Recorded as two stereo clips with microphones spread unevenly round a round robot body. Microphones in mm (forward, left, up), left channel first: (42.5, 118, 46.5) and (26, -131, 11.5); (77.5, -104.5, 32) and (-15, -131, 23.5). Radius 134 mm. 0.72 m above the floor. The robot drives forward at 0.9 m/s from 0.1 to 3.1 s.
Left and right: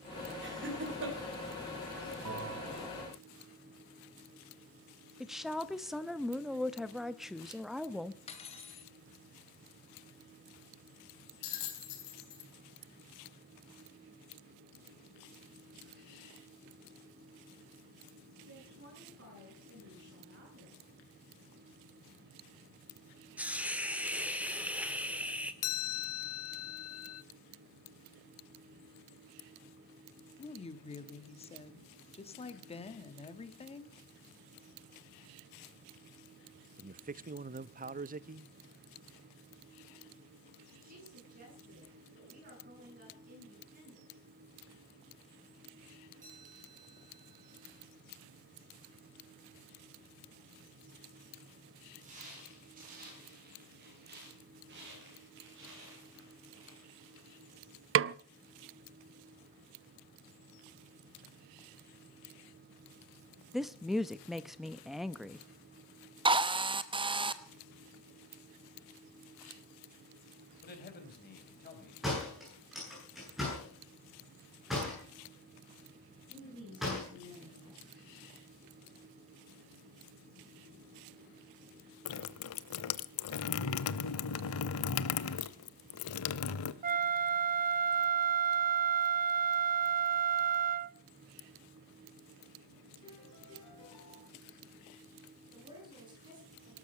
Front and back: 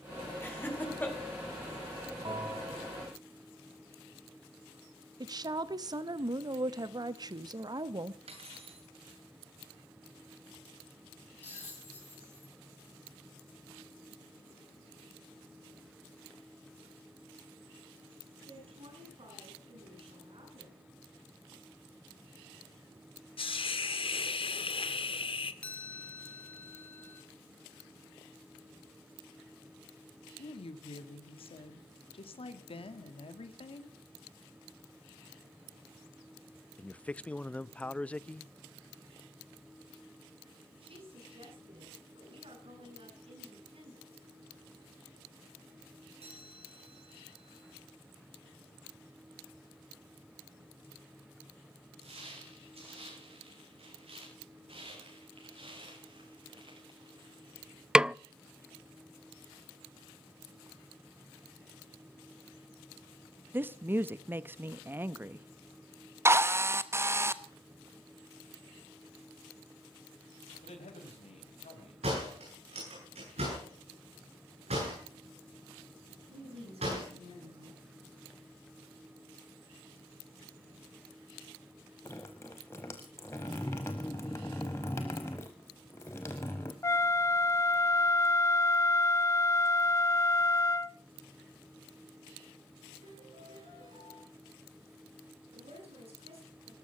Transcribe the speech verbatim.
It shall be sun or moon or whatever I choose, or I won't. You really, he said, just like Ben and everything. Can you fix me one of them powders, Icky? She suggested it, but we are growing up independent. This music makes me angry. What in heaven's name? Tell me.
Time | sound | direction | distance
0.4 | laughter | 50° right | 5 m
2.2 | a bell | 125° right | 4 m
5.2 | a woman speaking | 175° right | 0.8 m
8.3 | cutlery clinking | 155° left | 2.5 m
11.4 | a bell | 100° left | 4.5 m
18.4 | a woman speaking | 140° right | 8 m
23.4 | a hiss | 10° right | 1.5 m
25.6 | a chime | 95° left | 0.9 m
30.4 | a woman speaking | 20° left | 1.8 m
36.8 | a man speaking | 65° right | 0.6 m
40.8 | a woman speaking | 150° right | 9.5 m
46.2 | a chime | 155° right | 10 m
52.0 | footsteps | 160° right | 7.5 m
58.0 | a snare drum | 85° right | 0.5 m
63.5 | a woman speaking | 165° right | 0.6 m
66.2 | a drill | 135° right | 0.9 m
70.6 | a man speaking | 30° left | 4 m
72.0 | a door slam | 175° left | 9.5 m
76.3 | a woman speaking | 165° right | 10 m
82.0 | dripping | 85° left | 0.7 m
86.8 | a flute | 35° right | 0.5 m
93.0 | a piano | 160° left | 7 m
95.5 | a woman speaking | 165° right | 8 m